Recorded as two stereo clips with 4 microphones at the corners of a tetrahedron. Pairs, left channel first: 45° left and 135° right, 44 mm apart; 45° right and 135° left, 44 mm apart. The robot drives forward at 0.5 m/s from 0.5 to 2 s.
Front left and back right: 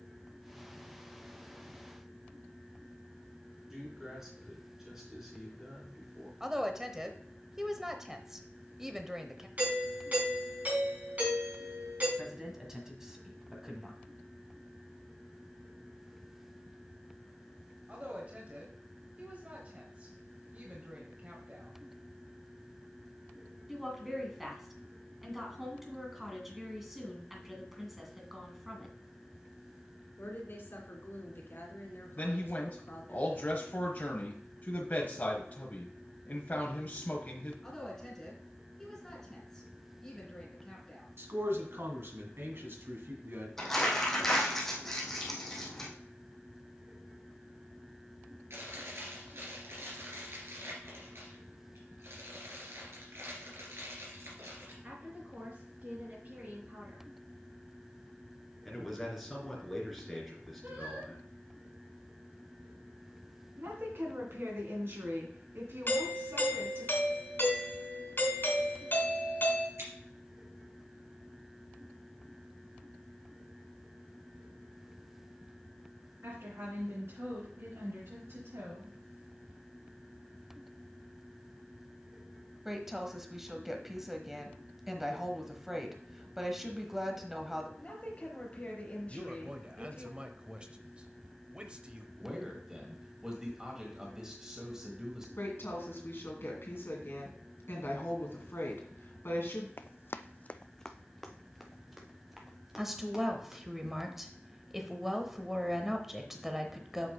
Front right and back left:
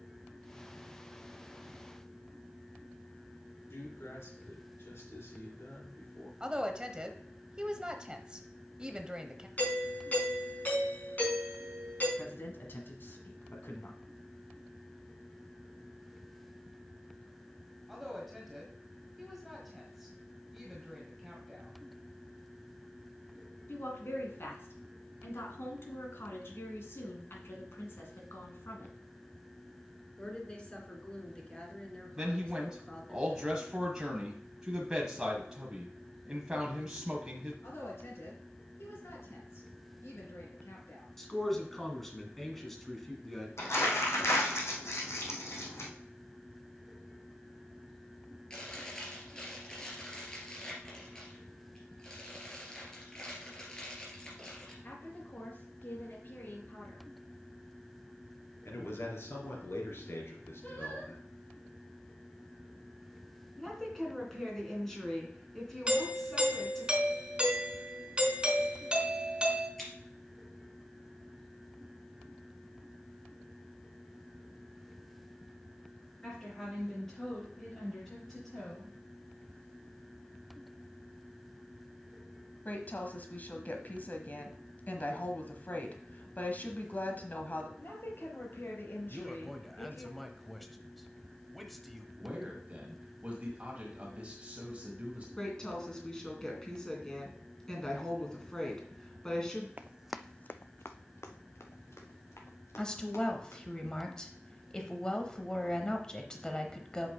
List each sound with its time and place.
3.7 s a man speaking: 55° right, 4 m
6.4 s a woman speaking: 160° left, 0.9 m
9.6 s a doorbell: 90° right, 4 m
12.2 s a man speaking: 60° right, 1.7 m
17.9 s a woman speaking: 140° right, 1.7 m
23.7 s a woman speaking: 50° right, 2 m
30.2 s a woman speaking: 20° left, 2.5 m
32.2 s a man speaking: 65° left, 1.2 m
37.6 s a woman speaking: 35° right, 3.5 m
41.2 s a man speaking: 130° right, 2 m
43.6 s crumpling: 40° right, 3 m
48.5 s chewing: 120° right, 3 m
54.8 s a woman speaking: 85° right, 4.5 m
58.6 s a man speaking: 45° right, 3.5 m
60.6 s singing: 100° right, 4 m
63.6 s a woman speaking: 130° right, 3.5 m
65.9 s a doorbell: 70° left, 3.5 m
69.8 s scissors: 130° right, 3.5 m
76.2 s a woman speaking: 125° right, 4 m
82.7 s a woman speaking: 55° right, 1.2 m
87.8 s a woman speaking: 15° right, 4 m
89.1 s a man speaking: 130° right, 0.9 m
92.2 s a man speaking: 160° left, 1.8 m
95.4 s a woman speaking: 30° left, 2.5 m
99.8 s running footsteps: 80° left, 0.7 m; by 103.6 s 55° right, 4 m
102.8 s a woman speaking: 65° right, 0.9 m